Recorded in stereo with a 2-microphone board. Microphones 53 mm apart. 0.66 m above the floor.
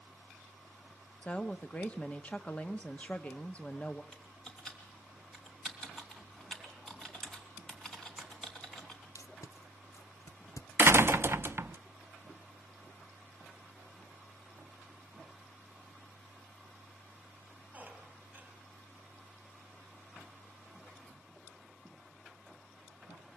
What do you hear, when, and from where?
1.2 s a woman speaking: 25° left (ahead or behind), 1.0 m
4.1 s typing on a keyboard: 5° left (ahead or behind), 3 m
9.2 s tape being pulled: 80° left, 0.8 m
10.8 s a door slam: 45° right (ahead or behind), 0.5 m
17.7 s a squeak: 25° right (ahead or behind), 3.5 m